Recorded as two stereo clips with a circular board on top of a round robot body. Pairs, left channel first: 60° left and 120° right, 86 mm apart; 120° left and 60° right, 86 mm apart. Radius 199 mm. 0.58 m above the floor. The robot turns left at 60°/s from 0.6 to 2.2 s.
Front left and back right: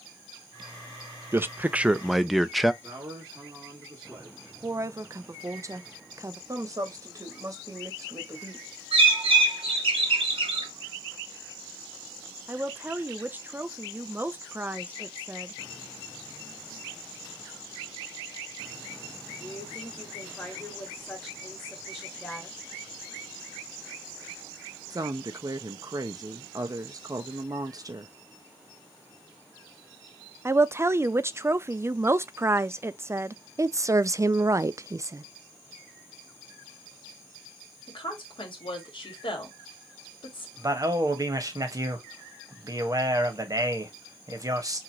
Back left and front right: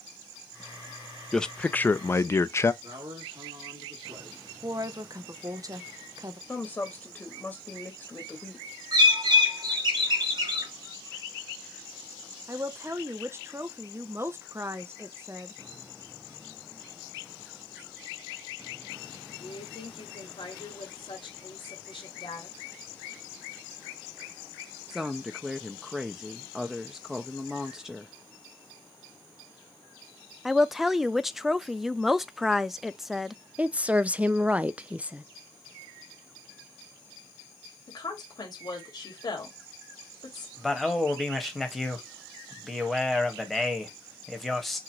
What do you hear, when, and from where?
1.3 s a man speaking: 160° right, 0.7 m; by 2.7 s 150° left, 0.7 m
2.8 s a man speaking: 65° right, 1.9 m
4.6 s a woman speaking: 85° right, 0.7 m
6.5 s a woman speaking: 170° right, 1.1 m
8.9 s a bird: 100° right, 1.2 m
12.5 s a woman speaking: 75° right, 0.7 m
19.4 s a woman speaking: 130° left, 1.7 m
24.9 s a woman speaking: 145° right, 0.8 m
30.4 s a woman speaking: 145° right, 0.6 m
33.6 s a woman speaking: 125° right, 0.6 m
37.9 s a woman speaking: 85° left, 2.5 m
40.6 s a man speaking: 150° right, 1.5 m